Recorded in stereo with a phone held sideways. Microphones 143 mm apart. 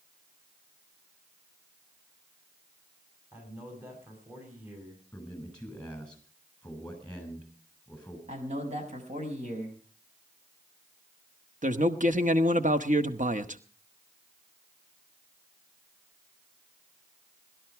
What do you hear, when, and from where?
3.3 s a man speaking: 15° right (ahead or behind), 8 m
5.1 s a man speaking: 10° left (ahead or behind), 6.5 m
8.3 s a man speaking: 55° right (ahead or behind), 6 m
11.6 s a man speaking: 65° right (ahead or behind), 1.4 m